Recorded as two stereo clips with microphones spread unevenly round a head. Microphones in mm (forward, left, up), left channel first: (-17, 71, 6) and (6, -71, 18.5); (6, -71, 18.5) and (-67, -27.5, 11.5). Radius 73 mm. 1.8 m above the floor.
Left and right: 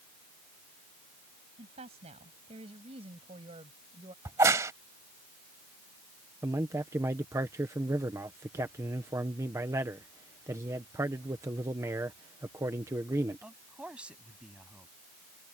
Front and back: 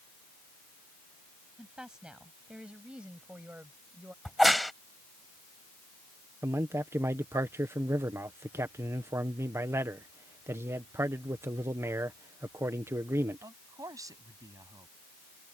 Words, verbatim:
Confess now. There is a reason for your your. A month after my departure from Rivermouth, the captain informed me by letter that he had parted with the little mare according to agreement. Of course it would be a hope.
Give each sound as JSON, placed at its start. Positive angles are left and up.
{"t": 1.6, "sound": "a woman speaking", "azimuth_deg": -130}
{"t": 4.2, "sound": "a crack", "azimuth_deg": -110}
{"t": 6.4, "sound": "a man speaking", "azimuth_deg": -150}
{"t": 13.4, "sound": "a man speaking", "azimuth_deg": -165}